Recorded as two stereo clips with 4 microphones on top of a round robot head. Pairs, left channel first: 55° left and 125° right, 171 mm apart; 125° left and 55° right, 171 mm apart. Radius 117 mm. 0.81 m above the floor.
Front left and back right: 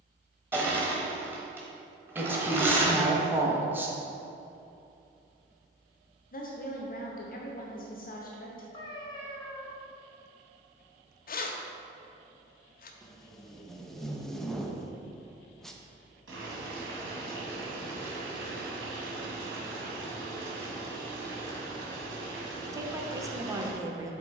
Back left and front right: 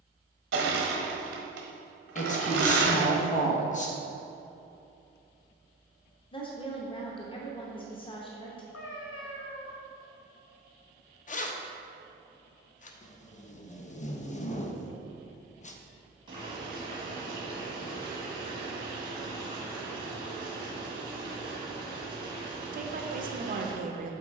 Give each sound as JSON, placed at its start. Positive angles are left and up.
{"t": 0.5, "sound": "crushing", "azimuth_deg": -50, "distance_m": 1.1}
{"t": 2.1, "sound": "a woman speaking", "azimuth_deg": 160, "distance_m": 1.2}
{"t": 6.3, "sound": "a woman speaking", "azimuth_deg": 70, "distance_m": 0.8}
{"t": 8.7, "sound": "a cat meowing", "azimuth_deg": 120, "distance_m": 0.7}
{"t": 11.3, "sound": "keys jangling", "azimuth_deg": 85, "distance_m": 0.6}
{"t": 13.0, "sound": "tape being pulled", "azimuth_deg": 140, "distance_m": 0.7}
{"t": 16.3, "sound": "boiling", "azimuth_deg": -120, "distance_m": 1.7}
{"t": 22.7, "sound": "a woman speaking", "azimuth_deg": -60, "distance_m": 0.9}